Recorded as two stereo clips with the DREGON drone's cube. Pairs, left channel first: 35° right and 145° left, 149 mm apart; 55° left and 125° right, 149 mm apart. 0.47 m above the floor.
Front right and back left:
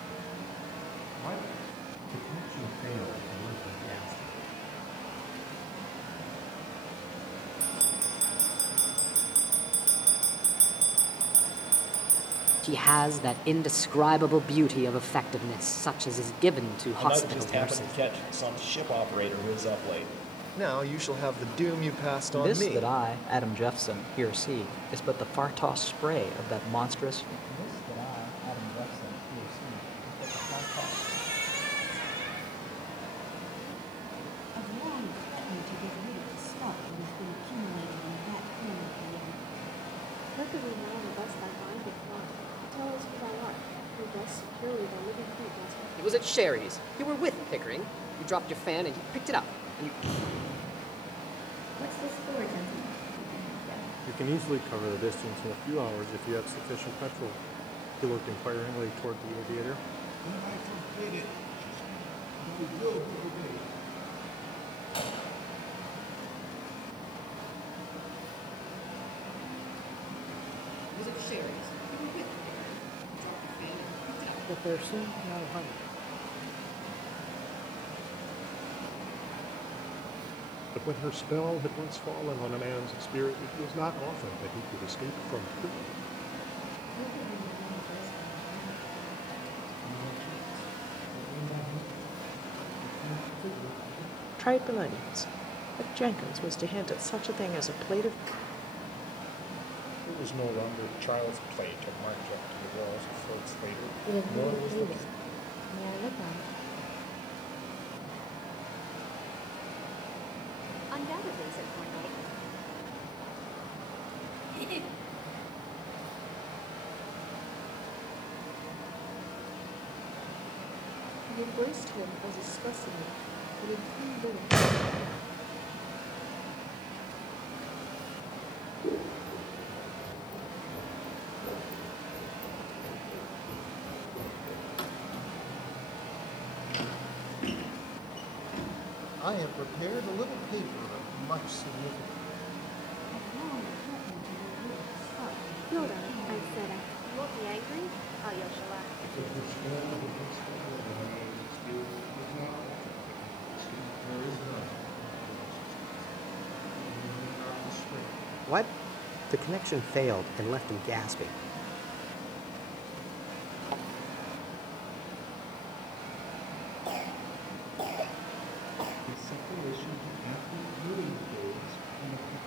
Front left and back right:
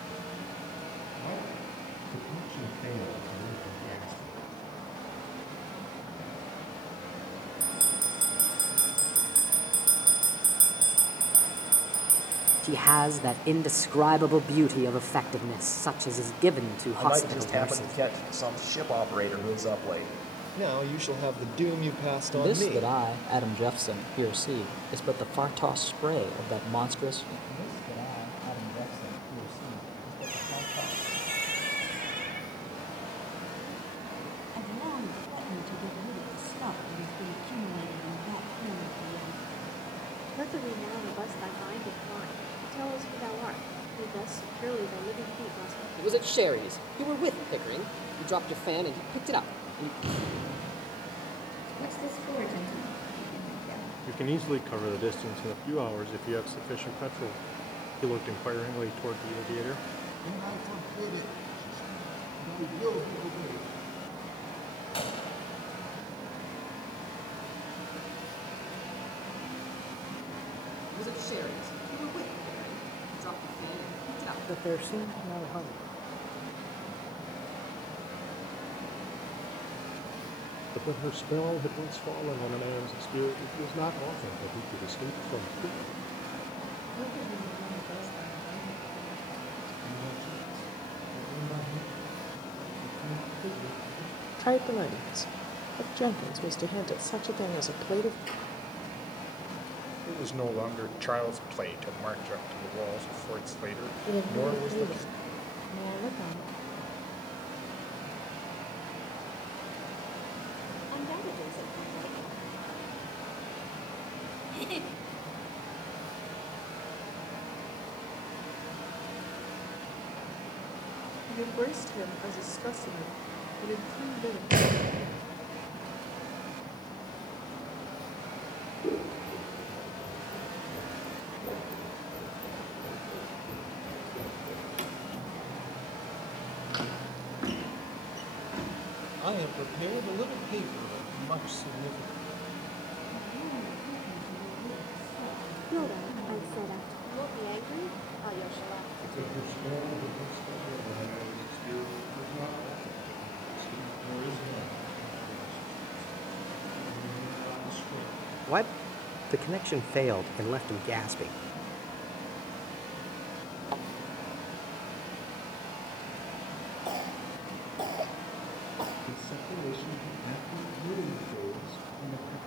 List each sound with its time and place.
1.2 s a man speaking: 40° left, 4 m
7.6 s a bell: straight behind, 1.1 m
12.6 s a man speaking: 105° right, 0.7 m
17.0 s a man speaking: 170° left, 2 m
20.6 s a man speaking: 125° right, 1.1 m
22.3 s a man speaking: 110° right, 0.9 m
27.5 s a man speaking: 25° left, 2 m
30.2 s a squeak: 140° right, 6.5 m
34.5 s a woman speaking: 175° right, 4.5 m
40.4 s a woman speaking: 155° left, 1.3 m
46.0 s a man speaking: 130° right, 1.0 m
50.0 s an explosion: 75° right, 6 m
51.8 s a woman speaking: 70° left, 9 m
54.1 s a man speaking: 120° left, 0.7 m
60.2 s a man speaking: 175° left, 4 m
64.9 s a gunshot: 10° left, 3 m
70.9 s a man speaking: 15° right, 3.5 m
74.5 s a man speaking: 95° left, 0.7 m
80.8 s a man speaking: 55° left, 0.9 m
87.0 s a woman speaking: 35° right, 7 m
89.8 s a man speaking: 60° right, 6.5 m
94.4 s a woman speaking: 45° left, 0.9 m
98.3 s a door slam: 75° left, 6.5 m
100.1 s a man speaking: 35° right, 1.7 m
104.1 s a woman speaking: 15° left, 1.1 m
110.9 s a woman speaking: 55° left, 1.3 m
114.5 s a giggle: 145° left, 2 m
121.3 s a woman speaking: 115° left, 1.3 m
124.5 s an explosion: 120° right, 0.8 m
128.8 s scissors: 5° right, 4.5 m
134.8 s footsteps: 90° right, 3.5 m; by 138.8 s 55° right, 8.5 m
139.2 s a man speaking: 90° right, 2 m
143.1 s a woman speaking: 55° left, 3.5 m
145.7 s a woman speaking: 145° right, 1.1 m
147.0 s a woman speaking: 70° left, 1.2 m
149.0 s a man speaking: 50° right, 7.5 m
154.0 s a man speaking: 30° left, 5 m
158.5 s a man speaking: 175° right, 0.7 m
163.7 s a thud: straight behind, 0.7 m
166.8 s a cough: 175° right, 1.9 m
169.1 s a man speaking: 110° left, 6.5 m